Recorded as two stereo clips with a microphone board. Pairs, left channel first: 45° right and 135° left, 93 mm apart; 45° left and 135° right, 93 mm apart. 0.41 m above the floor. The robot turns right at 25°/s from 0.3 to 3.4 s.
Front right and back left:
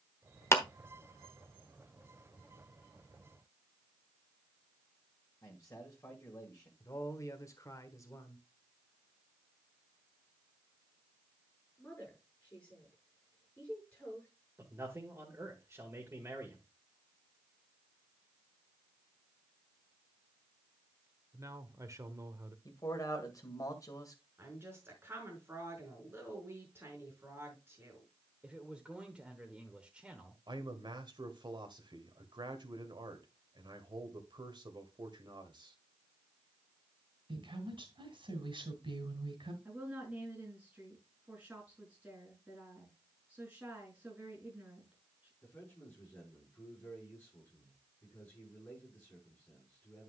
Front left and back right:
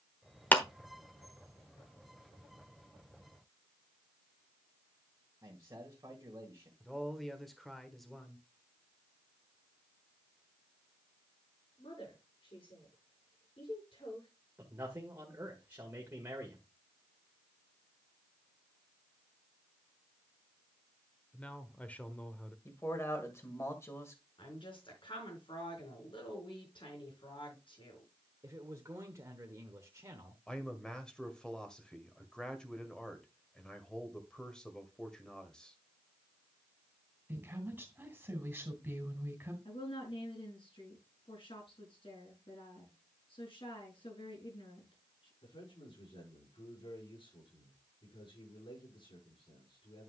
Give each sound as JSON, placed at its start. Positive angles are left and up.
{"t": 0.5, "sound": "a clap", "azimuth_deg": -10, "distance_m": 1.1}
{"t": 5.4, "sound": "a man speaking", "azimuth_deg": -95, "distance_m": 1.7}
{"t": 6.8, "sound": "a man speaking", "azimuth_deg": -40, "distance_m": 1.4}
{"t": 11.8, "sound": "a woman speaking", "azimuth_deg": 30, "distance_m": 7.5}
{"t": 14.6, "sound": "a man speaking", "azimuth_deg": 175, "distance_m": 1.8}
{"t": 21.3, "sound": "a man speaking", "azimuth_deg": 110, "distance_m": 1.1}
{"t": 22.6, "sound": "a man speaking", "azimuth_deg": -5, "distance_m": 1.9}
{"t": 24.4, "sound": "a woman speaking", "azimuth_deg": 70, "distance_m": 5.0}
{"t": 28.4, "sound": "a man speaking", "azimuth_deg": -155, "distance_m": 1.1}
{"t": 30.5, "sound": "a man speaking", "azimuth_deg": 125, "distance_m": 1.5}
{"t": 37.3, "sound": "a woman speaking", "azimuth_deg": 155, "distance_m": 2.5}
{"t": 39.6, "sound": "a woman speaking", "azimuth_deg": 60, "distance_m": 5.5}
{"t": 45.4, "sound": "a man speaking", "azimuth_deg": 25, "distance_m": 7.0}